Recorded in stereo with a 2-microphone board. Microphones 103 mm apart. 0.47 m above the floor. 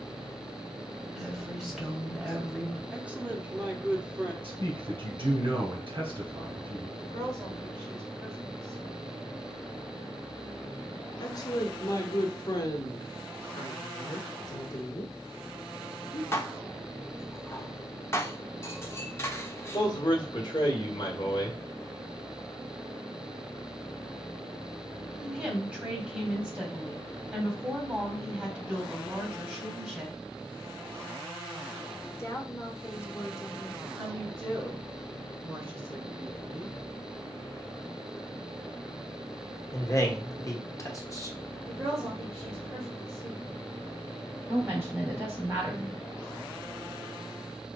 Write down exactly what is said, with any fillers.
Every stone, every... Excellent, my good friend. Speak that you do know and testify if you... Girls on she's prisoners. Excellent, my good friend. Alright, continue. Those words betray you, my boy. To him, trade came in steadily, and before long he had to build a larger shooting shed. Doubt not those words of him. How do you do? Marcia said immediately. In vain, he tests. The girls all think she's perfectly sweet. Don't mention it, it doesn't matter.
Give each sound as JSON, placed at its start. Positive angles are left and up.
{"t": 1.1, "sound": "a woman speaking", "side_deg": -5, "distance_m": 2.0}
{"t": 2.9, "sound": "a woman speaking", "side_deg": -15, "distance_m": 1.0}
{"t": 4.4, "sound": "a man speaking", "side_deg": -55, "distance_m": 3.0}
{"t": 7.0, "sound": "a woman speaking", "side_deg": -35, "distance_m": 2.5}
{"t": 11.2, "sound": "a woman speaking", "side_deg": 40, "distance_m": 1.0}
{"t": 16.3, "sound": "dishes clattering", "side_deg": 25, "distance_m": 0.6}
{"t": 19.7, "sound": "a man speaking", "side_deg": 45, "distance_m": 1.8}
{"t": 25.2, "sound": "a woman speaking", "side_deg": -10, "distance_m": 3.0}
{"t": 32.1, "sound": "a woman speaking", "side_deg": 25, "distance_m": 1.1}
{"t": 34.0, "sound": "a woman speaking", "side_deg": -30, "distance_m": 3.5}
{"t": 39.7, "sound": "a man speaking", "side_deg": 30, "distance_m": 1.0}
{"t": 41.7, "sound": "a woman speaking", "side_deg": -30, "distance_m": 1.6}
{"t": 44.5, "sound": "a woman speaking", "side_deg": -25, "distance_m": 3.0}